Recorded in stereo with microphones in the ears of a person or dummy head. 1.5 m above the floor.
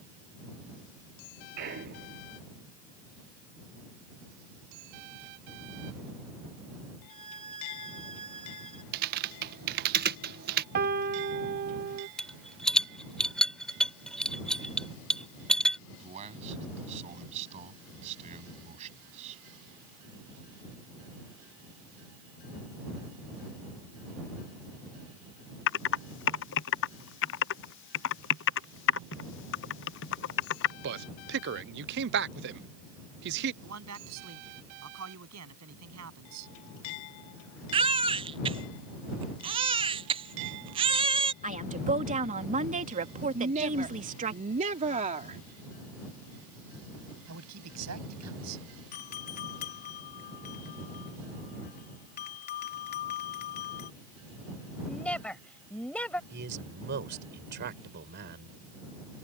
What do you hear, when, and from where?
1.6 s a clunk: 50° right (ahead or behind)
7.1 s a violin: 30° right (ahead or behind)
8.9 s typing on a keyboard: 55° right (ahead or behind)
10.8 s a piano: 45° right (ahead or behind)
12.2 s a rattle: 5° left (ahead or behind)
15.9 s a man speaking: 35° right (ahead or behind)
25.7 s typing on a keyboard: 65° left (ahead or behind)
30.8 s a man speaking: 60° right (ahead or behind)
33.6 s a man speaking: 85° right
37.7 s a baby crying: 25° right (ahead or behind)
41.4 s a woman speaking: 35° right (ahead or behind)
43.3 s a woman speaking: 35° right (ahead or behind)
47.3 s a man speaking: 90° right
48.9 s a doorbell: 50° left (ahead or behind)
54.9 s a woman speaking: 10° left (ahead or behind)
56.3 s a man speaking: 55° right (ahead or behind)